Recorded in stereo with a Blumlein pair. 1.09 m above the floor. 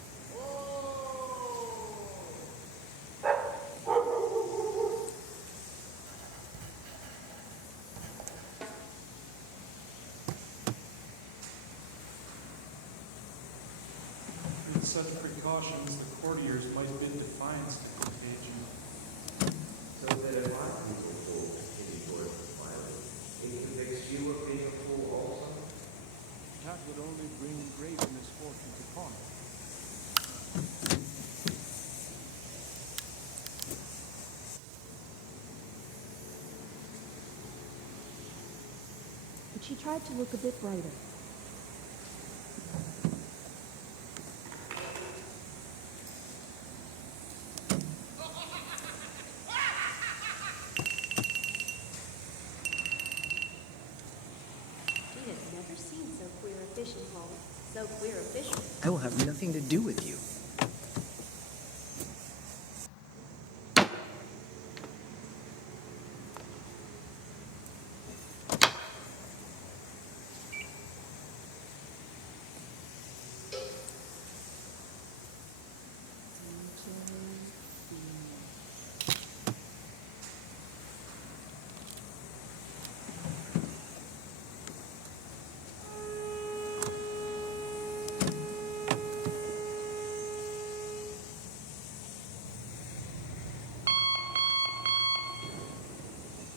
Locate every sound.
0.3 s a shout: 30° right, 3.5 m; by 2.5 s 15° right, 5.5 m
3.2 s a dog barking: 15° right, 1.4 m
6.1 s writing: 45° right, 6 m
8.6 s a snare drum: 10° right, 3.5 m
14.7 s a man speaking: 70° right, 3 m
19.9 s a man speaking: 65° right, 4 m
26.6 s a man speaking: 40° right, 1.7 m
30.2 s a crack: 20° right, 0.7 m
39.5 s a woman speaking: 30° right, 0.9 m
44.5 s a zipper: 55° right, 8.5 m
48.2 s laughter: 55° right, 3.5 m
50.8 s a clink: 25° right, 1.2 m
55.1 s a woman speaking: 30° left, 4 m
58.8 s a man speaking: 10° left, 1.2 m
63.8 s a door slam: 5° right, 0.9 m
70.5 s a microwave: 30° right, 2 m
73.5 s a cowbell: straight ahead, 5.5 m
76.3 s a woman speaking: 60° right, 0.8 m
79.0 s a camera shutter: 50° right, 0.5 m
85.8 s a violin: 55° right, 9 m
92.5 s an alarm clock: 65° right, 3.5 m
95.4 s an explosion: 40° right, 3 m